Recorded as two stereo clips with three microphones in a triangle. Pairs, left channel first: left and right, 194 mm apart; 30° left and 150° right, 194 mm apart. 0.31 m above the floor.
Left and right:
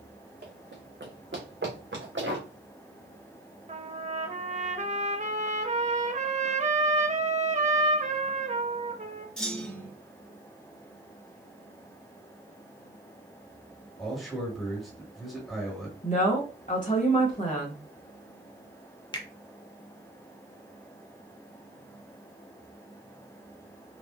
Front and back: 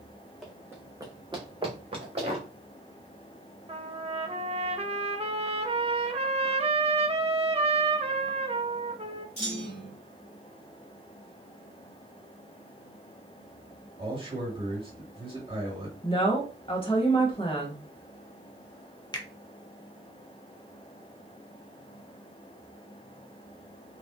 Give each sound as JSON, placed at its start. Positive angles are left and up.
{"t": 0.4, "sound": "running footsteps", "azimuth_deg": -60, "distance_m": 0.8}
{"t": 3.7, "sound": "a trumpet", "azimuth_deg": -110, "distance_m": 0.5}
{"t": 9.4, "sound": "a clunk", "azimuth_deg": 5, "distance_m": 1.8}
{"t": 14.0, "sound": "a man speaking", "azimuth_deg": 180, "distance_m": 1.5}
{"t": 16.0, "sound": "a woman speaking", "azimuth_deg": 75, "distance_m": 1.2}
{"t": 19.1, "sound": "a finger snap", "azimuth_deg": 65, "distance_m": 0.8}